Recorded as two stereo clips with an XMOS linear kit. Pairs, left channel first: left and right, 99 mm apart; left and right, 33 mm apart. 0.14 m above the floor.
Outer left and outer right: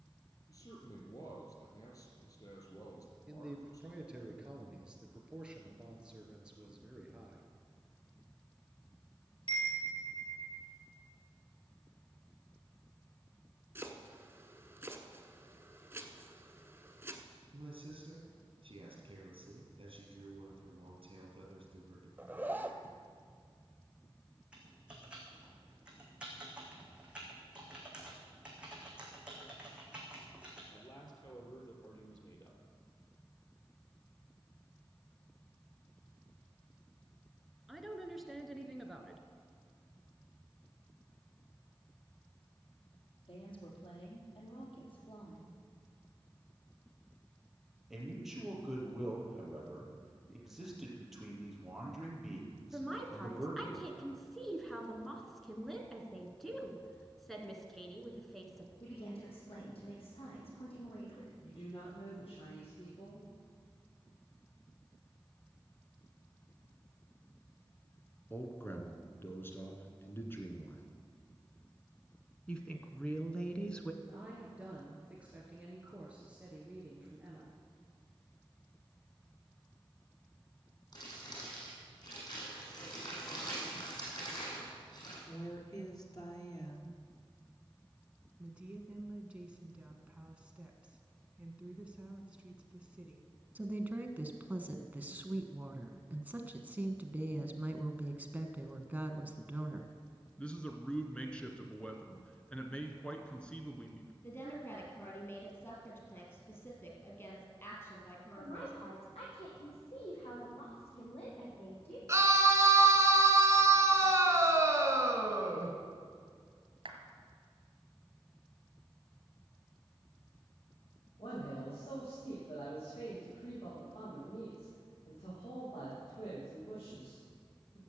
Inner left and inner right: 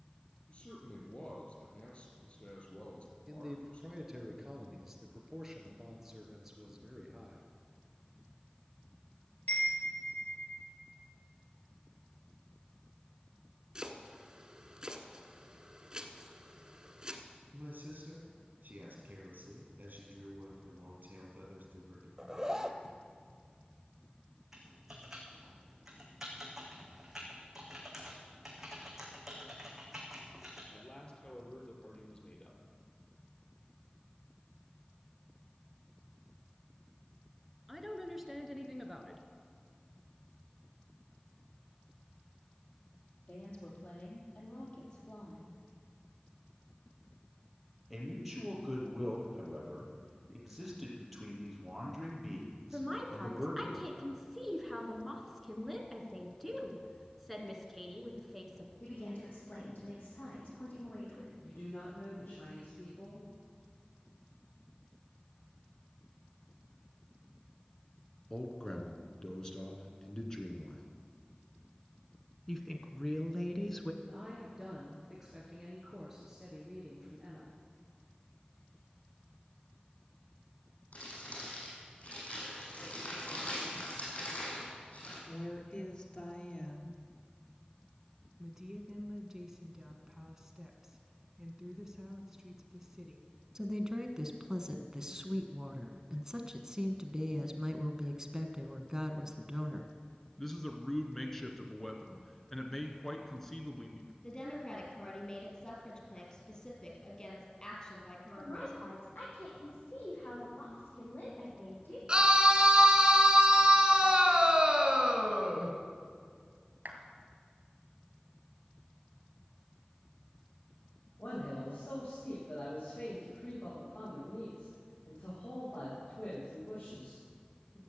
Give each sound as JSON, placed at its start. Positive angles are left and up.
{"t": 0.5, "sound": "a man speaking", "side_deg": 40, "distance_m": 4.5}
{"t": 3.3, "sound": "a man speaking", "side_deg": -10, "distance_m": 2.5}
{"t": 9.5, "sound": "a chime", "side_deg": 55, "distance_m": 3.5}
{"t": 13.8, "sound": "chopping", "side_deg": -25, "distance_m": 1.3}
{"t": 17.5, "sound": "a man speaking", "side_deg": -60, "distance_m": 4.0}
{"t": 22.2, "sound": "a zipper", "side_deg": -15, "distance_m": 1.2}
{"t": 24.5, "sound": "typing on a keyboard", "side_deg": -10, "distance_m": 3.5}
{"t": 30.7, "sound": "a man speaking", "side_deg": 40, "distance_m": 2.5}
{"t": 37.7, "sound": "a woman speaking", "side_deg": 0, "distance_m": 1.6}
{"t": 43.3, "sound": "a woman speaking", "side_deg": 60, "distance_m": 4.5}
{"t": 47.9, "sound": "a man speaking", "side_deg": -5, "distance_m": 3.5}
{"t": 52.7, "sound": "a woman speaking", "side_deg": 0, "distance_m": 2.0}
{"t": 58.8, "sound": "a woman speaking", "side_deg": 75, "distance_m": 7.0}
{"t": 61.4, "sound": "a woman speaking", "side_deg": 80, "distance_m": 5.5}
{"t": 68.3, "sound": "a man speaking", "side_deg": 20, "distance_m": 1.7}
{"t": 72.5, "sound": "a woman speaking", "side_deg": 10, "distance_m": 1.4}
{"t": 74.0, "sound": "a woman speaking", "side_deg": -10, "distance_m": 2.0}
{"t": 80.9, "sound": "crumpling", "side_deg": 50, "distance_m": 7.0}
{"t": 85.3, "sound": "a woman speaking", "side_deg": 40, "distance_m": 2.5}
{"t": 88.4, "sound": "a woman speaking", "side_deg": -10, "distance_m": 1.7}
{"t": 93.5, "sound": "a woman speaking", "side_deg": -15, "distance_m": 1.1}
{"t": 100.4, "sound": "a man speaking", "side_deg": 10, "distance_m": 1.7}
{"t": 104.2, "sound": "a woman speaking", "side_deg": 30, "distance_m": 3.0}
{"t": 108.4, "sound": "a woman speaking", "side_deg": 80, "distance_m": 7.0}
{"t": 112.1, "sound": "a scream", "side_deg": -30, "distance_m": 1.8}
{"t": 116.8, "sound": "a clap", "side_deg": -60, "distance_m": 2.0}
{"t": 121.2, "sound": "a man speaking", "side_deg": 80, "distance_m": 6.5}